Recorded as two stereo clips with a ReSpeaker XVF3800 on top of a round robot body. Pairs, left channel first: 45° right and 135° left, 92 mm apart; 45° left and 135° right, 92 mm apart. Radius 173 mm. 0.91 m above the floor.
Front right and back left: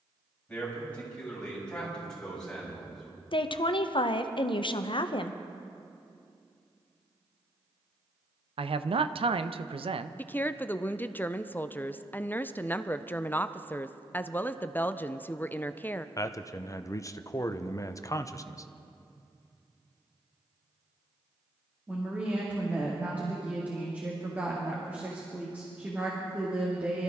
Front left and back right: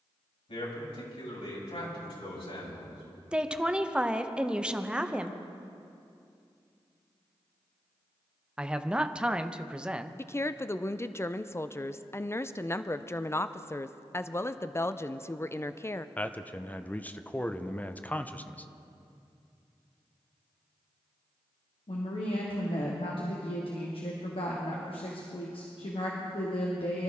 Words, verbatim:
They are particularly attractive to those animals. Day twenty-five, and you shall have him. I have not time to present. He cared for the wounded German soldiers and nursed a number of German officers, as well as the Belgians who were in her care. Atherton had reached a chord in the man's consciousness. When Marie Antoinette mounted the guillotine, she had forgotten that for six weeks she practically lived day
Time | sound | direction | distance
0.5 | a man speaking | 30° left | 6 m
3.3 | a woman speaking | 55° right | 1.0 m
8.6 | a man speaking | 145° left | 0.7 m
10.2 | a woman speaking | 10° left | 0.7 m
16.2 | a man speaking | 20° right | 1.0 m
21.9 | a woman speaking | 60° left | 2 m